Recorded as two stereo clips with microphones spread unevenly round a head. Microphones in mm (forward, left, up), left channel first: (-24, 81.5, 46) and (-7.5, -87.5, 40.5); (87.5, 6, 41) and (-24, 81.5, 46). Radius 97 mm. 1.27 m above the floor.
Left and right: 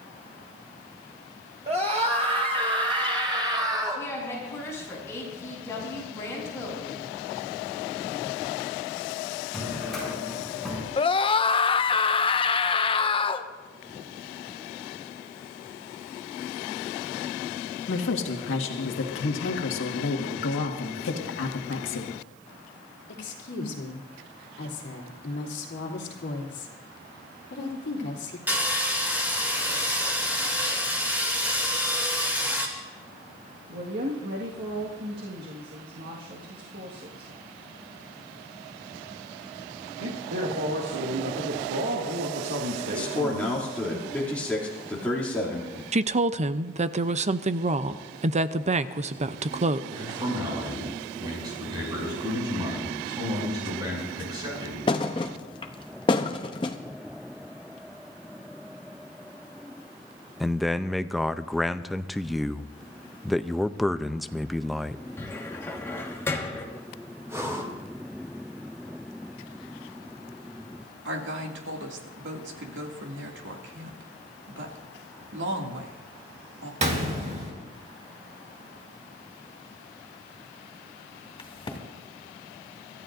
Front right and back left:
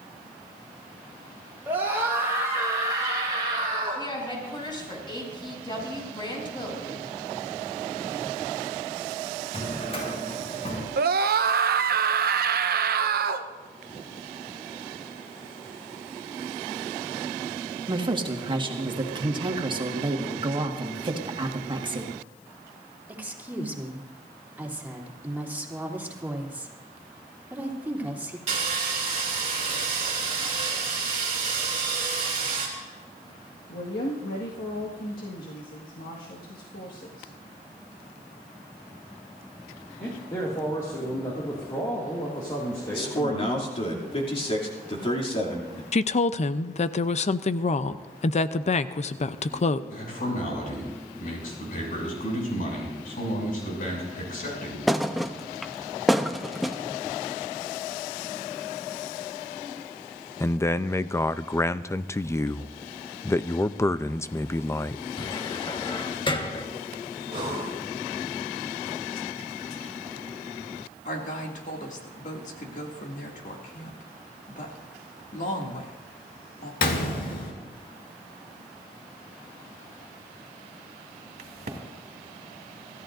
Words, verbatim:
Here are headquarters for A P W Grand Hilton. My first impression was that the cantankerous old lady would go off in a fit of apoplexy. "Excuse me," I said in my suavest voice, "but I think I see..." William, ready for all contingencies, marshaled his forces. Therefore, so we know the fall of the Southern States. The score now stood fifty-six to thirty-seven. She told him that there was something wrong and that the bank was about to close. Formality makes the paper as good as mine, so long as the bank accepts it. And then may God grant unto you that your burdens may be light. Our guide told us that boats could go from there to our camp, but long way.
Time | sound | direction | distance
1.7 | a scream | 135° right | 4.5 m
4.0 | a woman speaking | 20° left | 6.5 m
9.5 | a drawer | 5° left | 7 m
11.0 | a scream | 155° left | 0.9 m
17.9 | a woman speaking | 90° left | 1.7 m
23.1 | a woman speaking | 70° left | 3 m
28.5 | sawing | 165° right | 3 m
33.7 | a woman speaking | 50° right | 1.7 m
40.0 | a man speaking | 105° right | 2 m
42.9 | a man speaking | 15° left | 2.5 m
45.9 | a woman speaking | 45° right | 0.6 m
49.9 | a man speaking | 15° right | 6.5 m
54.9 | a thud | 60° left | 0.6 m
60.4 | a man speaking | straight ahead | 0.5 m
65.2 | a cupboard door | 20° left | 1.5 m
67.3 | breathing | 160° right | 2.5 m
71.0 | a woman speaking | 75° right | 2.5 m
76.8 | a gunshot | 30° right | 3.5 m
81.4 | a crack | 155° left | 2.5 m